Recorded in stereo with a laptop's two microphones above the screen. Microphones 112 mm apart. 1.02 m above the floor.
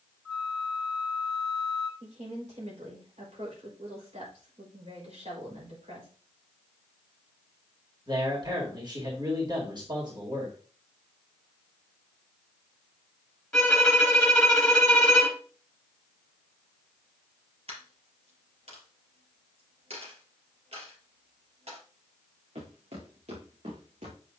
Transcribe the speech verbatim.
He came in timidly, approached with little steps, looking very dishevelled and depressed. There, apparently, she had really done responsible work.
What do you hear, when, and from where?
0.2 s a flute: 5° right (ahead or behind), 2.5 m
2.0 s a woman speaking: 80° right, 4.5 m
8.1 s a man speaking: 40° right (ahead or behind), 3 m
13.5 s a violin: 5° left (ahead or behind), 1.4 m
17.7 s a dropped coin: 60° right (ahead or behind), 3 m
22.6 s footsteps: 60° right (ahead or behind), 4 m; by 24.2 s 75° right (ahead or behind), 4 m